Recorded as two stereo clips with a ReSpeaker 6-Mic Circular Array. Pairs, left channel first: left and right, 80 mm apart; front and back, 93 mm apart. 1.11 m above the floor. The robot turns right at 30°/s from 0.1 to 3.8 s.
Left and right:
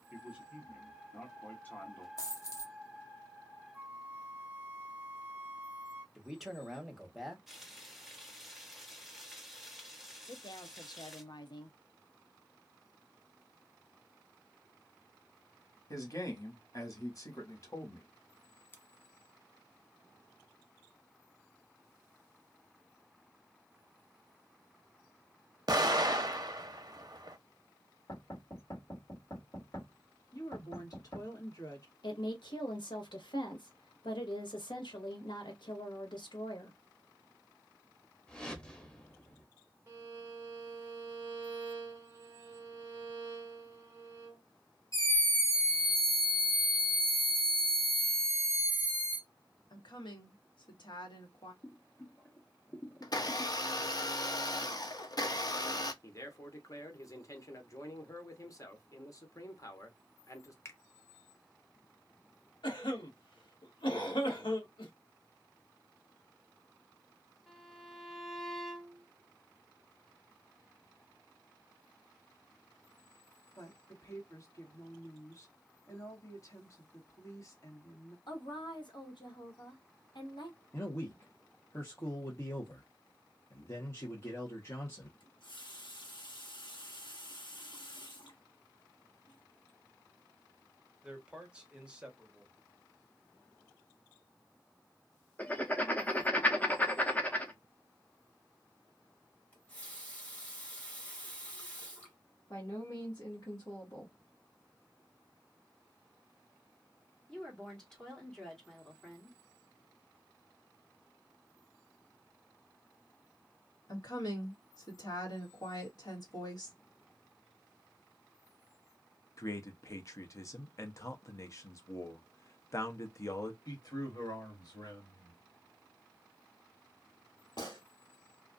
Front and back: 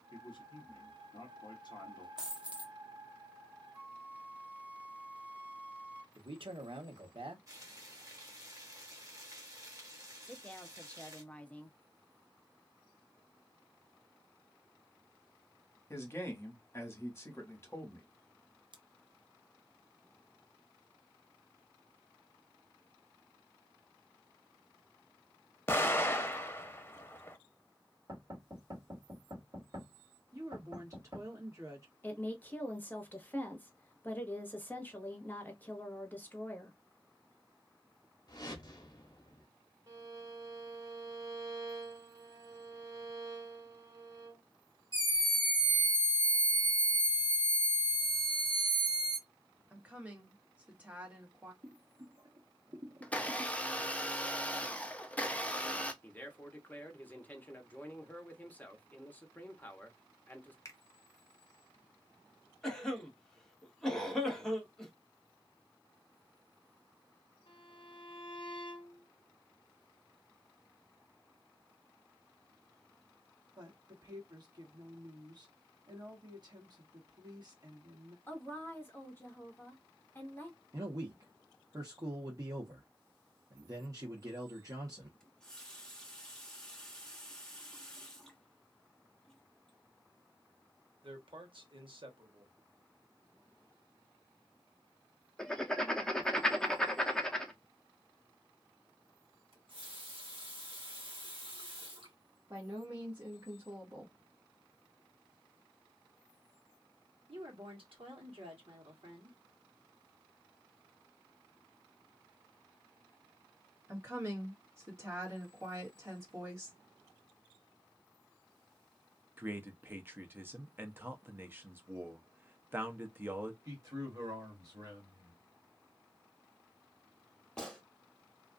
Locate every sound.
0.1 s a man speaking: 25° right, 0.9 m; by 2.1 s 35° left, 0.9 m
2.2 s a dropped coin: 100° left, 0.7 m; by 2.7 s 115° left, 0.7 m
3.7 s a flute: 130° right, 0.5 m
6.2 s a man speaking: straight behind, 0.9 m
7.5 s frying: 175° right, 0.9 m
10.2 s a woman speaking: 75° left, 0.6 m
15.9 s a man speaking: 60° left, 1.2 m
18.7 s scissors: 150° left, 0.5 m
25.7 s an explosion: 60° right, 0.5 m
28.1 s knocking: 135° left, 1.6 m
30.3 s a woman speaking: 125° left, 1.1 m
32.0 s a woman speaking: 70° left, 1.0 m
38.3 s a whoosh: 15° left, 0.8 m
39.9 s a violin: 140° right, 1.1 m
44.9 s a scream: 135° left, 1.5 m
49.7 s a woman speaking: 105° left, 1.2 m
51.6 s boiling: 145° left, 0.9 m
53.0 s a blender: 70° left, 0.5 m
56.0 s a man speaking: 65° left, 0.9 m
60.6 s a finger snap: 45° left, 0.7 m
62.6 s a cough: 85° left, 0.9 m
67.5 s a violin: straight ahead, 0.7 m
73.6 s a woman speaking: 140° left, 1.3 m
78.3 s a woman speaking: 70° left, 1.3 m
80.7 s a man speaking: 140° left, 0.8 m
85.2 s a running tap: 85° left, 1.0 m
91.0 s a man speaking: 165° right, 1.0 m
95.4 s writing: 70° left, 0.7 m
99.5 s a running tap: 160° left, 1.4 m
102.5 s a woman speaking: 125° left, 1.2 m
107.3 s a woman speaking: 175° left, 1.1 m
113.9 s a woman speaking: 125° left, 1.2 m
119.4 s a man speaking: 120° left, 0.6 m
123.7 s a man speaking: 130° left, 1.5 m
127.6 s a gunshot: 80° left, 1.1 m